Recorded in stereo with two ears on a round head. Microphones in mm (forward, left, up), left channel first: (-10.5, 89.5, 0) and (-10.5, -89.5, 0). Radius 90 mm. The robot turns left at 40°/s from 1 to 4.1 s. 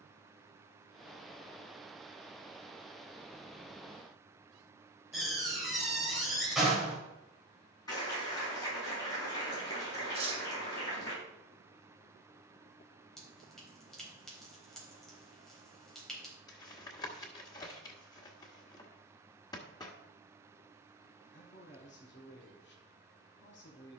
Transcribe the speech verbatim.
I forgot this is really possibly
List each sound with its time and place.
5.1 s a door slam: centre (ahead or behind), 3 m
7.9 s a clap: 20° left (ahead or behind), 6 m
10.1 s cutlery clinking: 30° right (ahead or behind), 2.5 m
13.2 s dripping: 5° left (ahead or behind), 4 m
16.5 s tapping: 20° left (ahead or behind), 1.6 m
21.3 s a man speaking: 60° left (ahead or behind), 2.5 m